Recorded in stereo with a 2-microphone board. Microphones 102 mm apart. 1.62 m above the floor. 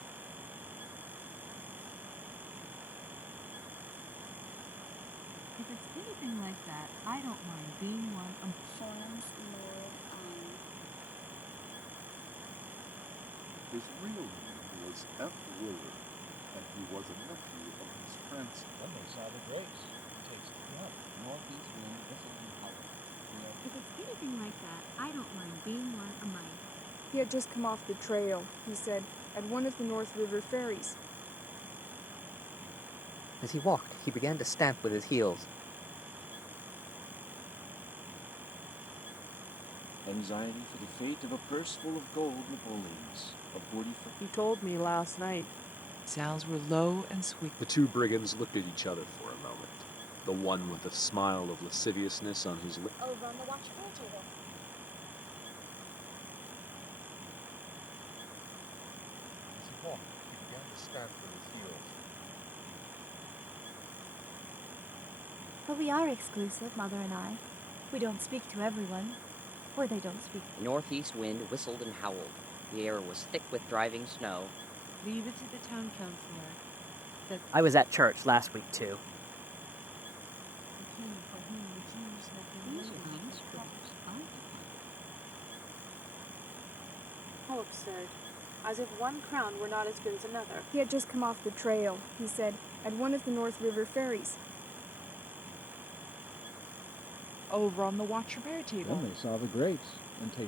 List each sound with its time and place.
5.6 s a woman speaking: 20° right (ahead or behind)
8.6 s a woman speaking: 80° left
13.7 s a man speaking: 35° right (ahead or behind)
18.8 s a man speaking: 75° right (ahead or behind)
21.1 s a man speaking: 70° right (ahead or behind)
23.6 s a woman speaking: 20° left (ahead or behind)
27.1 s a woman speaking: 25° left (ahead or behind)
33.4 s a man speaking: 35° left (ahead or behind)
40.1 s a man speaking: 65° left (ahead or behind)
44.2 s a woman speaking: 25° left (ahead or behind)
46.1 s a woman speaking: 5° left (ahead or behind)
47.6 s a man speaking: 45° left (ahead or behind)
53.0 s a woman speaking: 50° right (ahead or behind)
59.6 s a man speaking: 40° left (ahead or behind)
65.7 s a woman speaking: 20° right (ahead or behind)
70.6 s a man speaking: 10° right (ahead or behind)
75.0 s a woman speaking: 10° left (ahead or behind)
77.5 s a man speaking: 30° right (ahead or behind)
80.8 s a woman speaking: 35° right (ahead or behind)
82.7 s a man speaking: 70° right (ahead or behind)
87.5 s a woman speaking: 25° right (ahead or behind)
90.7 s a woman speaking: 25° right (ahead or behind)
97.5 s a woman speaking: 10° left (ahead or behind)
98.8 s a man speaking: 50° left (ahead or behind)